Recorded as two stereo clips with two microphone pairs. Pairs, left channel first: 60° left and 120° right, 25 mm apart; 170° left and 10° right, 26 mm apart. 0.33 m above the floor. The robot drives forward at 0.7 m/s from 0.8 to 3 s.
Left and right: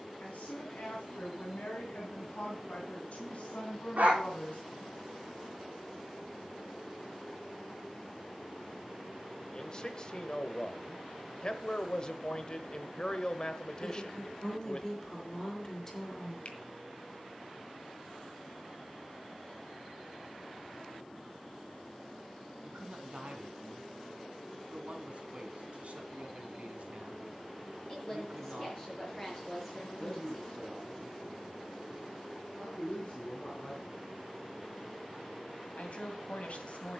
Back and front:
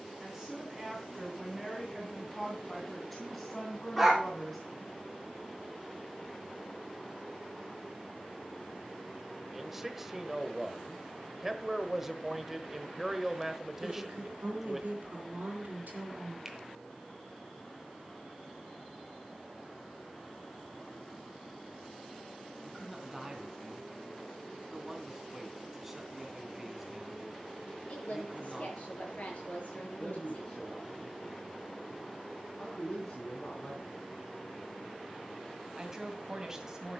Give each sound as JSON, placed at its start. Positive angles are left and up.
{"t": 0.2, "sound": "a woman speaking", "azimuth_deg": 70, "distance_m": 3.0}
{"t": 4.0, "sound": "a dog barking", "azimuth_deg": -110, "distance_m": 4.0}
{"t": 9.5, "sound": "a man speaking", "azimuth_deg": 65, "distance_m": 1.0}
{"t": 13.8, "sound": "a woman speaking", "azimuth_deg": -10, "distance_m": 4.0}
{"t": 16.4, "sound": "a finger snap", "azimuth_deg": 65, "distance_m": 1.7}
{"t": 22.6, "sound": "a man speaking", "azimuth_deg": -95, "distance_m": 2.5}
{"t": 27.9, "sound": "a woman speaking", "azimuth_deg": 135, "distance_m": 6.5}
{"t": 29.9, "sound": "a man speaking", "azimuth_deg": 120, "distance_m": 4.5}
{"t": 35.8, "sound": "a woman speaking", "azimuth_deg": 60, "distance_m": 2.5}